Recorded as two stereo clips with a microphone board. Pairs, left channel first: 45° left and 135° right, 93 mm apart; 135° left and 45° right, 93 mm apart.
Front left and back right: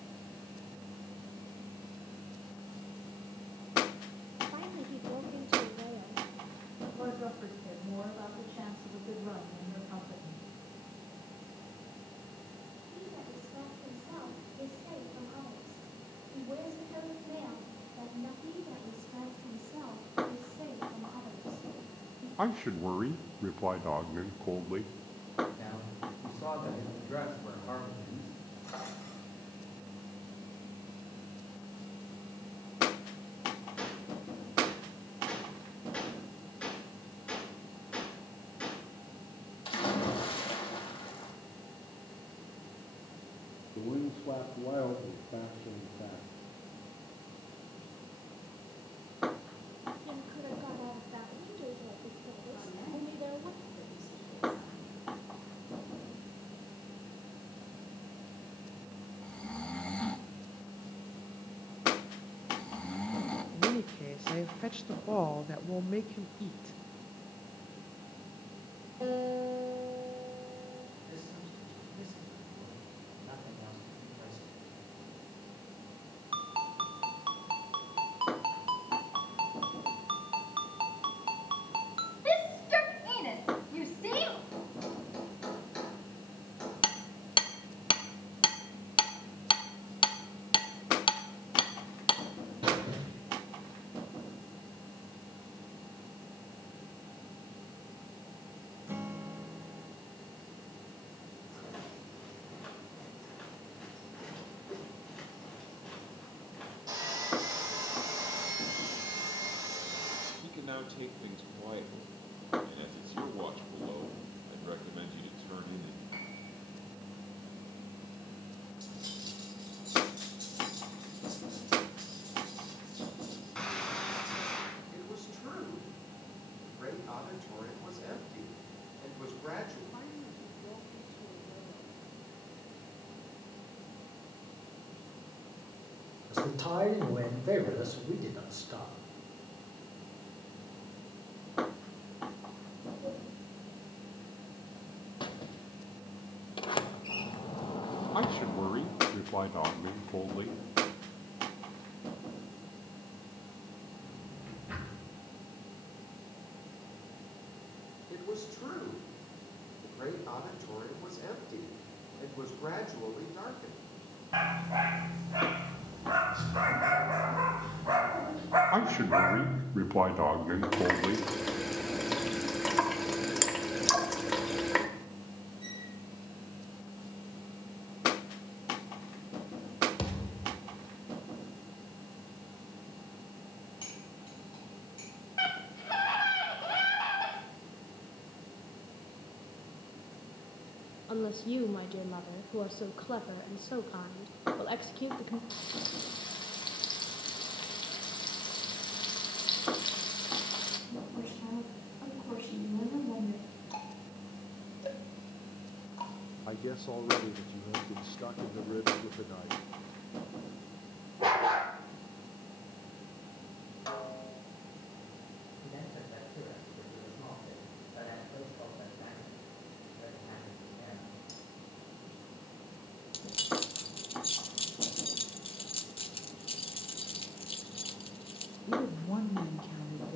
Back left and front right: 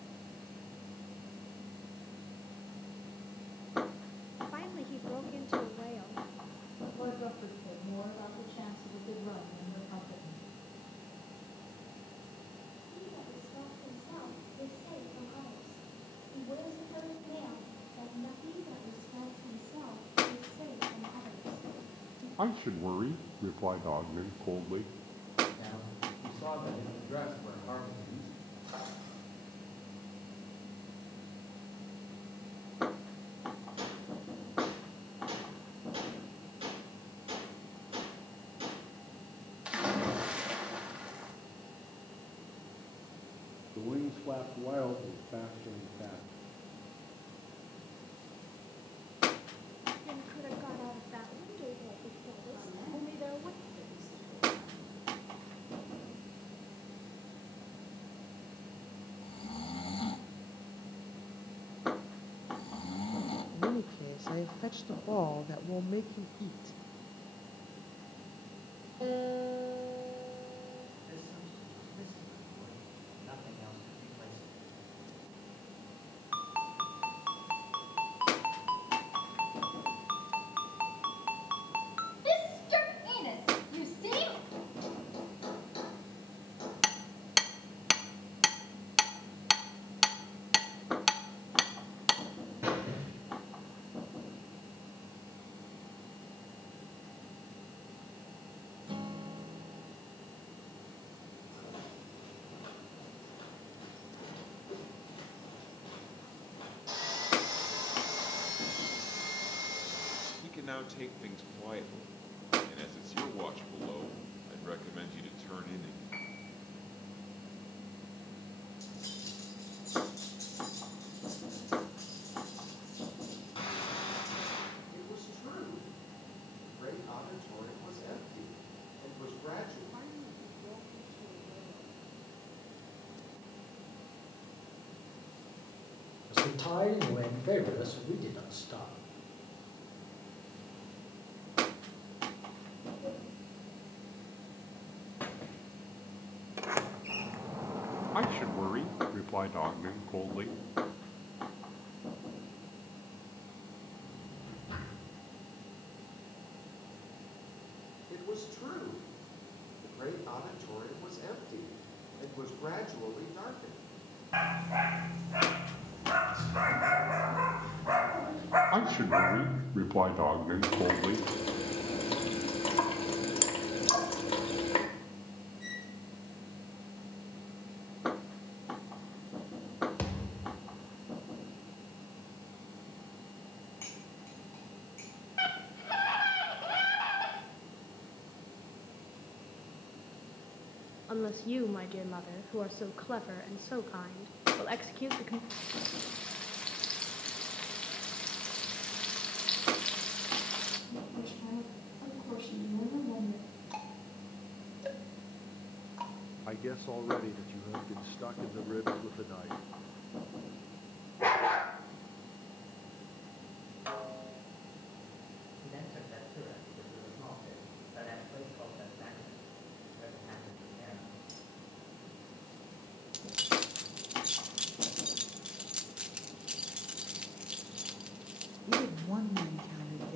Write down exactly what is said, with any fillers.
Finally, he broke into a wail. Lord Rufford said more about the chance of a good run in her company. He that is well himself is safe from others. He wears a coat of mail that nothing that is well himself is safe from others. I should worry, replied Ogden coldly. Now, he saw that if the dress were Harlequin's, the wind swept wildly faster and faster. Then could have got out of that window there before this. Only there were things to do. In any case, I have fetched the ball that will make him eat. This substance was missing before. Nothing else could replace it. Mister Ennis, you see? Now take things quietly, and as it's your watch below, I'd recommend you to turn in and it was true. The great auditorium was empty, and was gradually finally he broke into a wail. As the tide and wind favored us, we did not stop. I should worry, replied Ogden coldly. It was true. The great auditorium was empty, and was gradually darkening. I should worry, replied Ogden coldly. Unless you, my dear mother, who are so clever and so kind, will execute the con- You poor child, of course you never wondered. I guess already that you have been stuck in the ribs with a knife. He then took Betsura, which was a small city, but at a place called Bethsaida, where the passage was narrow. Even one man counted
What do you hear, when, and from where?
4.5 s a woman speaking: 140° right, 1.0 m
6.8 s a woman speaking: 160° left, 8.5 m
12.9 s a woman speaking: 170° left, 5.5 m
18.4 s a woman speaking: 75° right, 2.5 m
22.4 s a man speaking: 50° right, 0.6 m
25.6 s a man speaking: 105° left, 5 m
28.6 s a drawer: 15° right, 5.5 m
33.8 s a gunshot: 30° right, 5 m
39.6 s a splash: 30° left, 2 m
43.8 s a man speaking: 35° left, 1.5 m
50.0 s a woman speaking: 115° right, 1.9 m
52.5 s a woman speaking: straight ahead, 4 m
59.2 s snoring: 125° left, 0.8 m
63.5 s a woman speaking: 125° left, 0.6 m
69.0 s a guitar: 75° right, 4.5 m
71.0 s a man speaking: 115° right, 5.5 m
76.3 s a ringtone: 115° right, 0.5 m
82.2 s a shout: 115° left, 2.5 m
84.5 s a thud: 125° left, 7.5 m
86.8 s hammering: 45° left, 0.8 m
92.6 s a squeak: 105° right, 5.5 m
98.9 s a guitar: 70° right, 0.8 m
101.5 s a rattle: 125° left, 7 m
106.9 s sawing: 90° right, 5.5 m
110.4 s a man speaking: 130° right, 1.4 m
116.1 s a piano: 155° right, 3 m
118.8 s keys jangling: 170° right, 10 m
123.5 s a gunshot: 125° left, 3 m
124.9 s a man speaking: 135° left, 6 m
129.9 s a woman speaking: straight ahead, 2 m
136.3 s a man speaking: 175° left, 3 m
143.0 s a cowbell: 170° right, 2.5 m
145.2 s a squeak: 70° left, 0.6 m
146.6 s a sliding door: 15° left, 0.5 m
148.1 s a man speaking: 65° left, 1.1 m
154.0 s a drawer: 150° left, 7.5 m
158.1 s a man speaking: 95° left, 3.5 m
164.3 s a dog barking: 95° right, 1.8 m
168.7 s a man speaking: 80° right, 1.5 m
170.7 s a running tap: 135° left, 1.4 m
175.6 s a squeak: 130° right, 2.5 m
180.0 s a thud: 65° left, 1.9 m
183.8 s cutlery clinking: 70° left, 4 m
185.4 s a scream: 90° left, 1.4 m
191.1 s a woman speaking: 60° left, 1.0 m
195.5 s frying: 60° left, 1.3 m
200.9 s a woman speaking: 110° left, 9.5 m
203.7 s ticking: 30° left, 2.5 m
206.5 s a man speaking: 65° left, 0.6 m
211.2 s a dog barking: 160° right, 6.5 m
213.9 s a snare drum: 20° left, 1.0 m
215.6 s a man speaking: 55° left, 4 m
221.3 s cutlery clinking: 5° right, 5.5 m
223.1 s keys jangling: 35° left, 0.7 m
228.7 s a woman speaking: 10° left, 1.5 m